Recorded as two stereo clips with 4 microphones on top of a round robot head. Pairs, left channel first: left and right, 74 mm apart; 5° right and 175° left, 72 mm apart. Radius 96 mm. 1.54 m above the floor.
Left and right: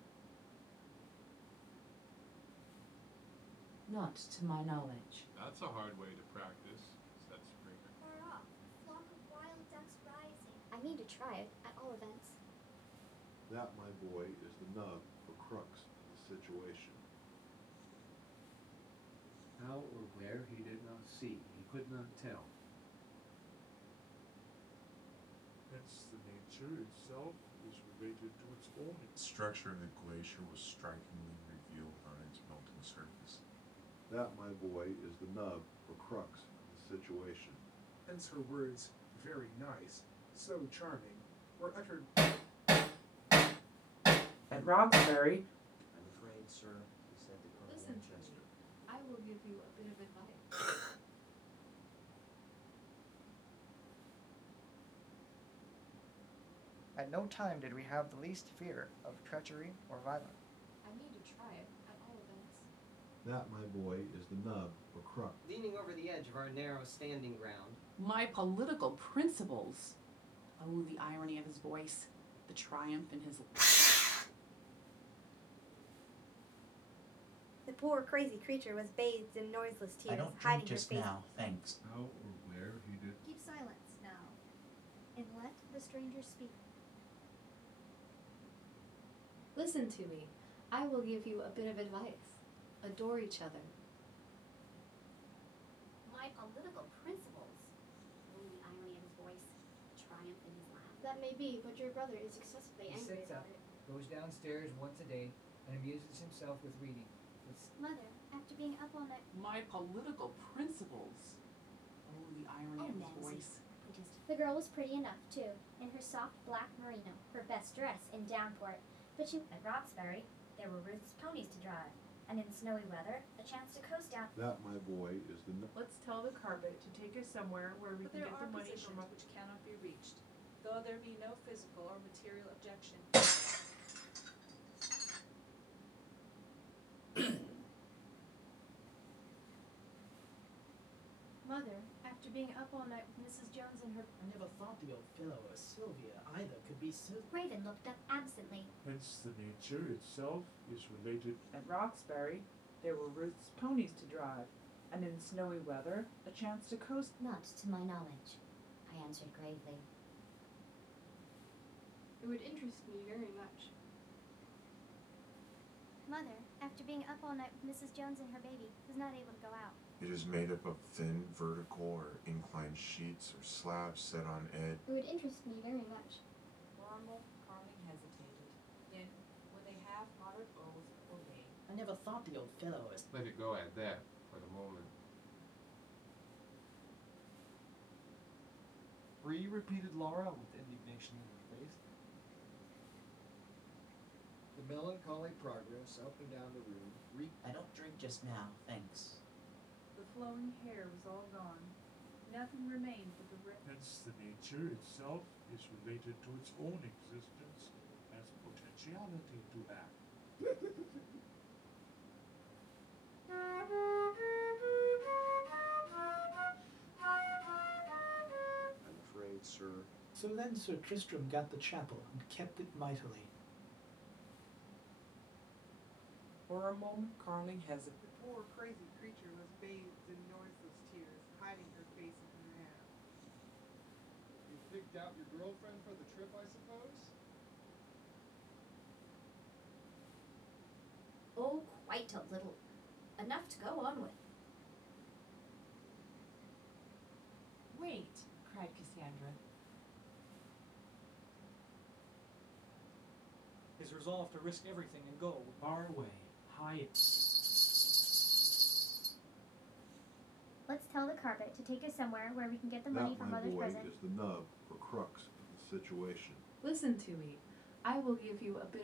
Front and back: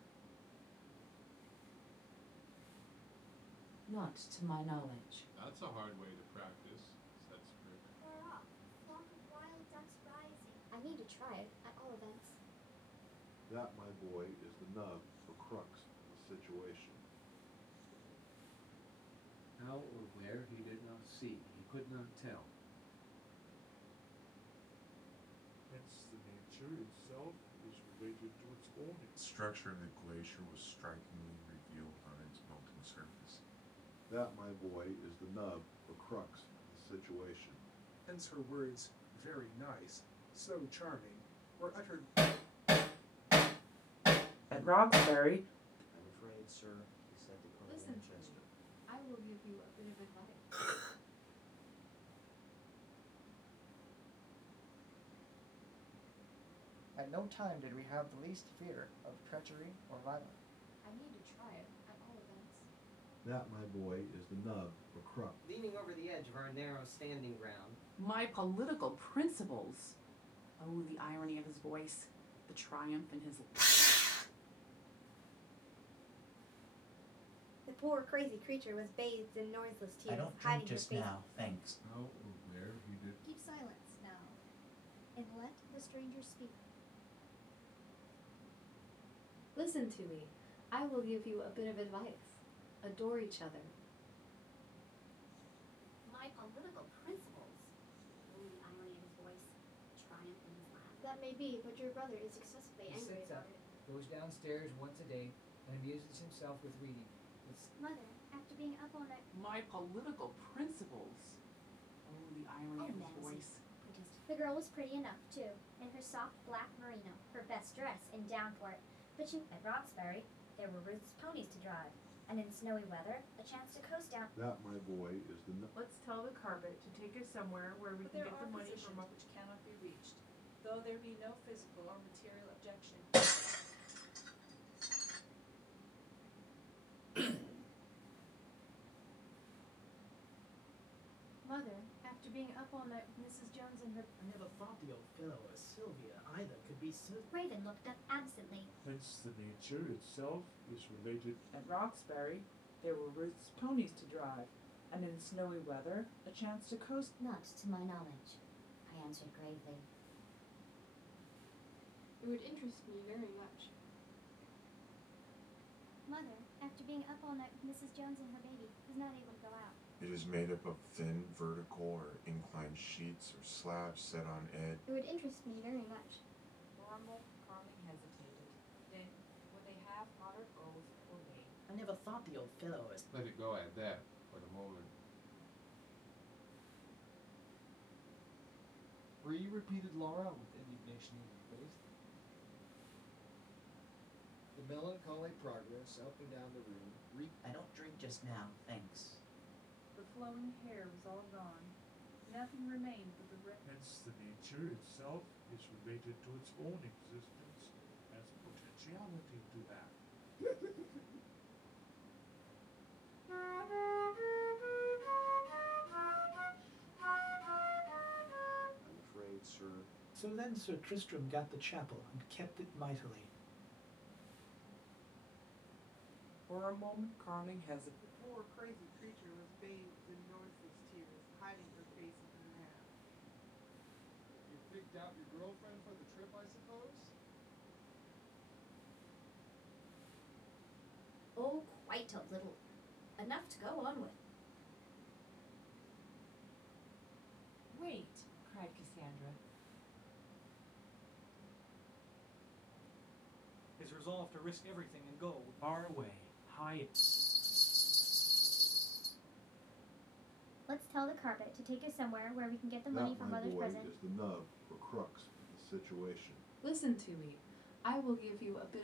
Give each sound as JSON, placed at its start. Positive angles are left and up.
{"t": 3.9, "sound": "a woman speaking", "azimuth_deg": -70, "distance_m": 1.2}
{"t": 5.3, "sound": "a man speaking", "azimuth_deg": -140, "distance_m": 1.0}
{"t": 8.0, "sound": "a woman speaking", "azimuth_deg": -70, "distance_m": 1.5}
{"t": 10.7, "sound": "a woman speaking", "azimuth_deg": -155, "distance_m": 0.6}
{"t": 13.5, "sound": "a man speaking", "azimuth_deg": -105, "distance_m": 0.8}
{"t": 19.6, "sound": "a man speaking", "azimuth_deg": -15, "distance_m": 0.9}
{"t": 25.7, "sound": "a man speaking", "azimuth_deg": -115, "distance_m": 0.7}
{"t": 29.2, "sound": "a man speaking", "azimuth_deg": -75, "distance_m": 1.6}
{"t": 34.1, "sound": "a man speaking", "azimuth_deg": 20, "distance_m": 0.9}
{"t": 38.1, "sound": "a man speaking", "azimuth_deg": 35, "distance_m": 0.9}
{"t": 42.2, "sound": "hammering", "azimuth_deg": -125, "distance_m": 1.5}
{"t": 44.5, "sound": "a woman speaking", "azimuth_deg": 50, "distance_m": 0.7}
{"t": 45.9, "sound": "a man speaking", "azimuth_deg": 30, "distance_m": 0.7}
{"t": 47.7, "sound": "a woman speaking", "azimuth_deg": -55, "distance_m": 1.4}
{"t": 50.5, "sound": "a cough", "azimuth_deg": -70, "distance_m": 1.6}
{"t": 57.0, "sound": "a man speaking", "azimuth_deg": 180, "distance_m": 0.6}
{"t": 60.8, "sound": "a woman speaking", "azimuth_deg": -70, "distance_m": 1.6}
{"t": 63.2, "sound": "a man speaking", "azimuth_deg": -70, "distance_m": 1.7}
{"t": 65.4, "sound": "a man speaking", "azimuth_deg": -75, "distance_m": 1.3}
{"t": 68.0, "sound": "a woman speaking", "azimuth_deg": -65, "distance_m": 0.6}
{"t": 73.5, "sound": "a drill", "azimuth_deg": 20, "distance_m": 0.8}
{"t": 77.7, "sound": "a woman speaking", "azimuth_deg": -150, "distance_m": 0.6}
{"t": 80.1, "sound": "a man speaking", "azimuth_deg": -75, "distance_m": 1.6}
{"t": 81.8, "sound": "a man speaking", "azimuth_deg": -35, "distance_m": 1.1}
{"t": 83.2, "sound": "a woman speaking", "azimuth_deg": 5, "distance_m": 0.7}
{"t": 89.6, "sound": "a woman speaking", "azimuth_deg": -80, "distance_m": 0.9}
{"t": 96.0, "sound": "a woman speaking", "azimuth_deg": -65, "distance_m": 1.5}
{"t": 101.0, "sound": "a woman speaking", "azimuth_deg": -80, "distance_m": 1.1}
{"t": 102.9, "sound": "a man speaking", "azimuth_deg": 10, "distance_m": 1.1}
{"t": 107.8, "sound": "a woman speaking", "azimuth_deg": -110, "distance_m": 0.7}
{"t": 109.3, "sound": "a woman speaking", "azimuth_deg": -90, "distance_m": 0.9}
{"t": 112.8, "sound": "a woman speaking", "azimuth_deg": -80, "distance_m": 1.6}
{"t": 114.3, "sound": "a woman speaking", "azimuth_deg": -105, "distance_m": 0.5}
{"t": 119.5, "sound": "a woman speaking", "azimuth_deg": 10, "distance_m": 1.2}
{"t": 124.3, "sound": "a man speaking", "azimuth_deg": -85, "distance_m": 1.4}
{"t": 125.8, "sound": "a woman speaking", "azimuth_deg": -75, "distance_m": 0.9}
{"t": 128.0, "sound": "a woman speaking", "azimuth_deg": -120, "distance_m": 1.1}
{"t": 133.1, "sound": "breaking glass", "azimuth_deg": -130, "distance_m": 1.1}
{"t": 137.2, "sound": "throat clearing", "azimuth_deg": 100, "distance_m": 0.6}
{"t": 141.4, "sound": "a woman speaking", "azimuth_deg": -85, "distance_m": 0.7}
{"t": 144.2, "sound": "a man speaking", "azimuth_deg": -80, "distance_m": 1.4}
{"t": 147.3, "sound": "a woman speaking", "azimuth_deg": -60, "distance_m": 1.1}
{"t": 148.8, "sound": "a man speaking", "azimuth_deg": -45, "distance_m": 0.6}
{"t": 151.5, "sound": "a woman speaking", "azimuth_deg": -10, "distance_m": 0.6}
{"t": 157.2, "sound": "a woman speaking", "azimuth_deg": -50, "distance_m": 1.2}
{"t": 162.2, "sound": "a woman speaking", "azimuth_deg": 5, "distance_m": 0.9}
{"t": 166.1, "sound": "a woman speaking", "azimuth_deg": 180, "distance_m": 0.6}
{"t": 170.0, "sound": "a man speaking", "azimuth_deg": -130, "distance_m": 1.3}
{"t": 174.9, "sound": "a woman speaking", "azimuth_deg": 120, "distance_m": 0.6}
{"t": 176.8, "sound": "a woman speaking", "azimuth_deg": -75, "distance_m": 1.4}
{"t": 181.7, "sound": "a man speaking", "azimuth_deg": -100, "distance_m": 0.7}
{"t": 183.1, "sound": "a man speaking", "azimuth_deg": -140, "distance_m": 1.1}
{"t": 189.2, "sound": "a man speaking", "azimuth_deg": -150, "distance_m": 0.8}
{"t": 194.6, "sound": "a man speaking", "azimuth_deg": 10, "distance_m": 1.0}
{"t": 197.4, "sound": "a man speaking", "azimuth_deg": -85, "distance_m": 1.0}
{"t": 200.0, "sound": "a woman speaking", "azimuth_deg": -90, "distance_m": 1.3}
{"t": 203.7, "sound": "a man speaking", "azimuth_deg": -130, "distance_m": 1.2}
{"t": 210.4, "sound": "laughter", "azimuth_deg": -60, "distance_m": 0.8}
{"t": 213.3, "sound": "a flute", "azimuth_deg": -100, "distance_m": 0.9}
{"t": 218.8, "sound": "a man speaking", "azimuth_deg": -125, "distance_m": 0.6}
{"t": 220.2, "sound": "a man speaking", "azimuth_deg": -100, "distance_m": 1.0}
{"t": 226.5, "sound": "a woman speaking", "azimuth_deg": -70, "distance_m": 0.7}
{"t": 228.0, "sound": "a woman speaking", "azimuth_deg": -100, "distance_m": 0.6}
{"t": 234.5, "sound": "a woman speaking", "azimuth_deg": -115, "distance_m": 1.3}
{"t": 241.4, "sound": "a woman speaking", "azimuth_deg": -55, "distance_m": 1.1}
{"t": 247.7, "sound": "a woman speaking", "azimuth_deg": -70, "distance_m": 1.7}
{"t": 253.8, "sound": "a man speaking", "azimuth_deg": -75, "distance_m": 0.6}
{"t": 255.6, "sound": "a man speaking", "azimuth_deg": 60, "distance_m": 0.8}
{"t": 256.9, "sound": "a bell", "azimuth_deg": -55, "distance_m": 1.3}
{"t": 260.7, "sound": "a woman speaking", "azimuth_deg": 140, "distance_m": 0.5}
{"t": 262.9, "sound": "a man speaking", "azimuth_deg": -150, "distance_m": 0.9}
{"t": 266.6, "sound": "a woman speaking", "azimuth_deg": -20, "distance_m": 0.8}